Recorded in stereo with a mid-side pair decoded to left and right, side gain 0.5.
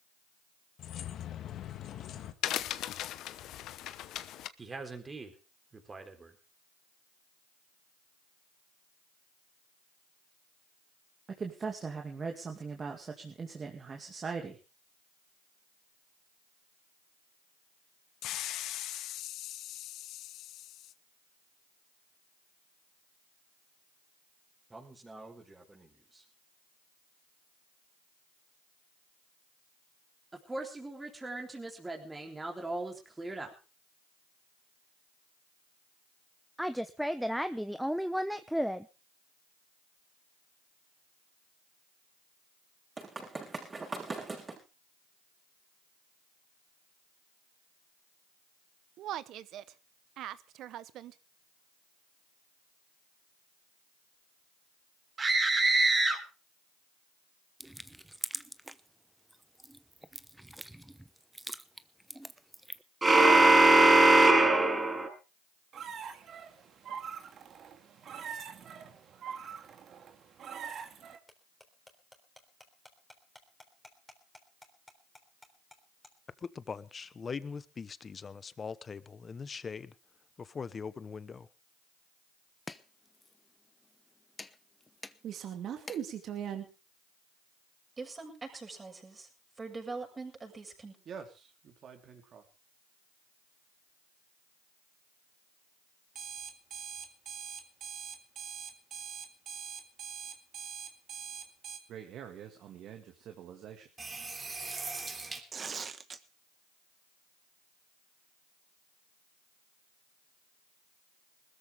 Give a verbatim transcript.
He has indeed, replied Edward. I confess to having read something about such an incident in high society. Comes now the Japanese. Of course you will return to Miss Redmayne now that all is cleared up. I just prayed that I'd be the only one that could. What is it? Asked her husband. Put the bunch, laden with beasties, on a small table in the shade before the open window. We saw nothing, citoyen. Give some exercises for development of these con- Yes, replied Pencroff. Great areas on the edge of civilization.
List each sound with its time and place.
0.8 s keys jangling: 60° left, 1.5 m
2.4 s a crack: 70° left, 1.0 m
4.6 s a man speaking: 25° right, 4 m
11.3 s a woman speaking: 35° right, 2.5 m
18.2 s a hiss: 70° left, 0.9 m
24.7 s a man speaking: 15° right, 5 m
30.3 s a woman speaking: 15° right, 3.5 m
36.6 s a woman speaking: straight ahead, 0.8 m
43.0 s running footsteps: 30° right, 6.5 m
49.0 s a woman speaking: 65° right, 1.0 m
55.2 s a scream: 30° right, 4 m
57.6 s crushing: 5° right, 0.9 m
63.0 s a car horn: 20° right, 7 m
65.7 s a squeak: 55° right, 2.5 m
71.3 s cutlery clinking: 10° left, 3.5 m
76.3 s a man speaking: 35° left, 1.0 m
82.7 s chopping: 20° left, 1.0 m
85.2 s a woman speaking: 60° right, 2.5 m
88.0 s a woman speaking: 25° right, 7 m
91.0 s a man speaking: 50° right, 4 m
96.2 s an alarm clock: 55° right, 2 m
101.9 s a man speaking: 65° right, 2 m
104.0 s a running tap: 30° right, 3.5 m
105.5 s tearing paper: 40° right, 1.4 m